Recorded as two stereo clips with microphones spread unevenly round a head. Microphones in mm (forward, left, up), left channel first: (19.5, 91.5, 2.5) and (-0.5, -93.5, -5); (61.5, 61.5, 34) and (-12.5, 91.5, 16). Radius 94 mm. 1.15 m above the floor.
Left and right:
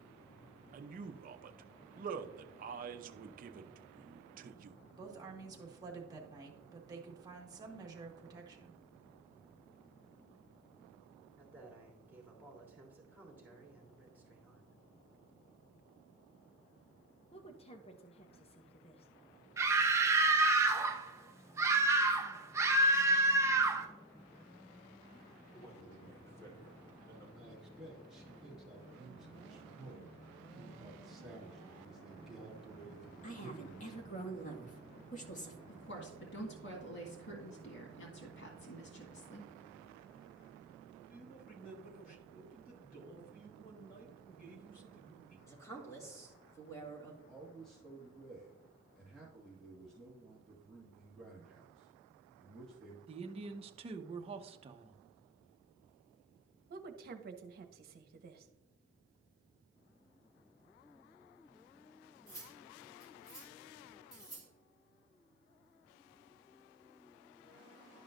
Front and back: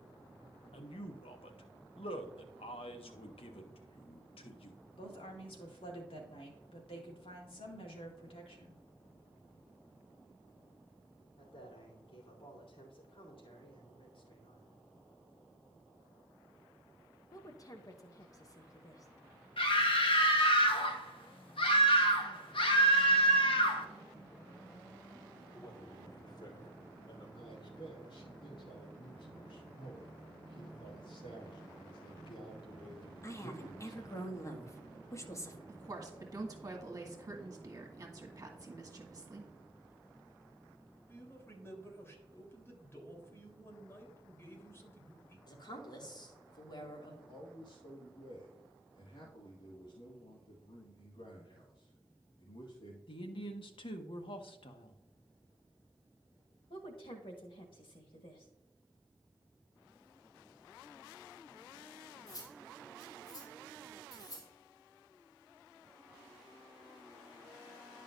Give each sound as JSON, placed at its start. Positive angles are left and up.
{"t": 0.7, "sound": "a man speaking", "azimuth_deg": -50, "distance_m": 0.7}
{"t": 5.0, "sound": "a woman speaking", "azimuth_deg": -25, "distance_m": 1.9}
{"t": 11.4, "sound": "a man speaking", "azimuth_deg": -15, "distance_m": 3.5}
{"t": 17.3, "sound": "a woman speaking", "azimuth_deg": 25, "distance_m": 0.8}
{"t": 19.6, "sound": "a scream", "azimuth_deg": -20, "distance_m": 1.2}
{"t": 25.5, "sound": "a man speaking", "azimuth_deg": 5, "distance_m": 3.5}
{"t": 27.4, "sound": "a man speaking", "azimuth_deg": -10, "distance_m": 2.5}
{"t": 33.2, "sound": "a woman speaking", "azimuth_deg": 30, "distance_m": 1.9}
{"t": 35.7, "sound": "a woman speaking", "azimuth_deg": 110, "distance_m": 1.9}
{"t": 41.1, "sound": "a man speaking", "azimuth_deg": 40, "distance_m": 3.5}
{"t": 45.5, "sound": "a woman speaking", "azimuth_deg": 10, "distance_m": 2.5}
{"t": 47.3, "sound": "a man speaking", "azimuth_deg": -5, "distance_m": 2.0}
{"t": 53.1, "sound": "a woman speaking", "azimuth_deg": -40, "distance_m": 0.9}
{"t": 56.7, "sound": "a woman speaking", "azimuth_deg": -60, "distance_m": 1.3}
{"t": 62.3, "sound": "cutlery clinking", "azimuth_deg": 15, "distance_m": 3.0}